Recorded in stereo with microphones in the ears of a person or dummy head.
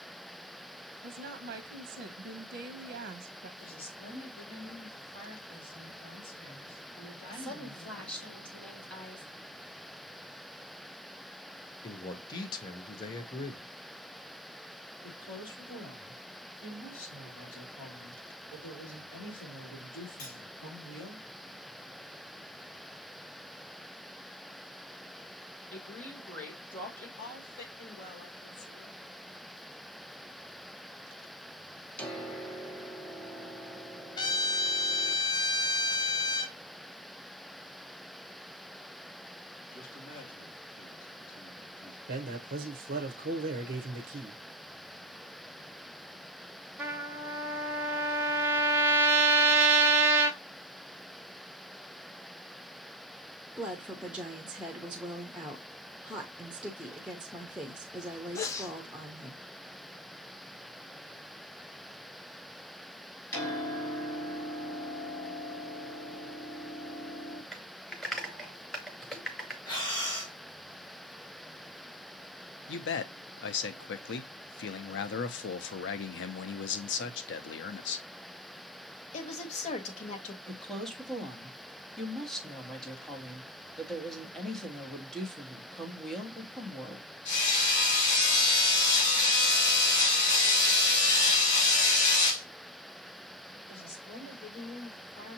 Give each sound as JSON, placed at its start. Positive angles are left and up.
{"t": 1.0, "sound": "a woman speaking", "side_deg": -60, "distance_m": 0.5}
{"t": 3.6, "sound": "a woman speaking", "side_deg": 35, "distance_m": 4.0}
{"t": 7.3, "sound": "a woman speaking", "side_deg": 5, "distance_m": 1.9}
{"t": 11.8, "sound": "a man speaking", "side_deg": 30, "distance_m": 0.8}
{"t": 15.0, "sound": "a woman speaking", "side_deg": 30, "distance_m": 3.5}
{"t": 20.2, "sound": "cutlery clinking", "side_deg": 45, "distance_m": 0.9}
{"t": 25.7, "sound": "a woman speaking", "side_deg": 15, "distance_m": 1.6}
{"t": 27.2, "sound": "a woman speaking", "side_deg": 65, "distance_m": 1.4}
{"t": 32.0, "sound": "a piano", "side_deg": 10, "distance_m": 0.9}
{"t": 34.2, "sound": "a trumpet", "side_deg": 25, "distance_m": 0.6}
{"t": 39.7, "sound": "a man speaking", "side_deg": 55, "distance_m": 2.5}
{"t": 42.1, "sound": "a man speaking", "side_deg": -40, "distance_m": 0.7}
{"t": 46.8, "sound": "a trumpet", "side_deg": -15, "distance_m": 0.7}
{"t": 53.6, "sound": "a woman speaking", "side_deg": 0, "distance_m": 0.5}
{"t": 58.4, "sound": "a sneeze", "side_deg": 20, "distance_m": 0.8}
{"t": 63.3, "sound": "a piano", "side_deg": 25, "distance_m": 3.0}
{"t": 67.5, "sound": "typing on a keyboard", "side_deg": 5, "distance_m": 0.7}
{"t": 69.7, "sound": "breathing", "side_deg": 30, "distance_m": 3.5}
{"t": 72.7, "sound": "a man speaking", "side_deg": 65, "distance_m": 0.6}
{"t": 79.1, "sound": "a woman speaking", "side_deg": 40, "distance_m": 1.2}
{"t": 80.5, "sound": "a woman speaking", "side_deg": 5, "distance_m": 1.2}
{"t": 87.2, "sound": "hammering", "side_deg": 50, "distance_m": 4.0}
{"t": 93.7, "sound": "a woman speaking", "side_deg": 40, "distance_m": 4.0}